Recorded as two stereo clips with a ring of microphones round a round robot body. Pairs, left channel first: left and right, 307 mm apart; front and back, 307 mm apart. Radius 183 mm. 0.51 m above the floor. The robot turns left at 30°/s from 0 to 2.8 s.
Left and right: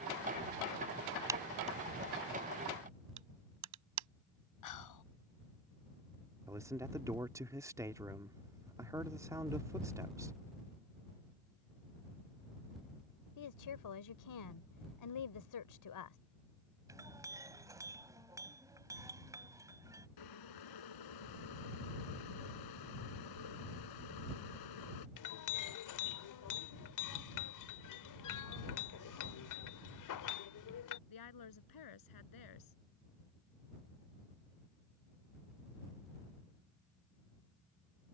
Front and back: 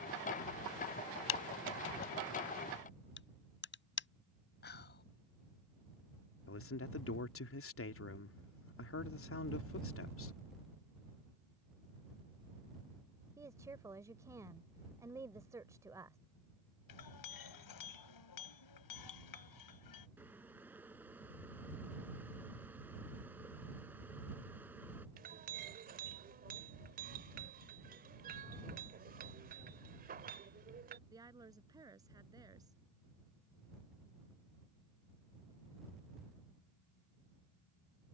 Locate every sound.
1.3 s a crack: 10° right; by 4.1 s 55° right
4.6 s whispering: 60° left
6.5 s a man speaking: 15° right
13.4 s a woman speaking: 100° left
16.9 s a clink: 10° right
20.2 s boiling: 95° left
25.2 s a clink: 115° left
31.1 s a woman speaking: 100° left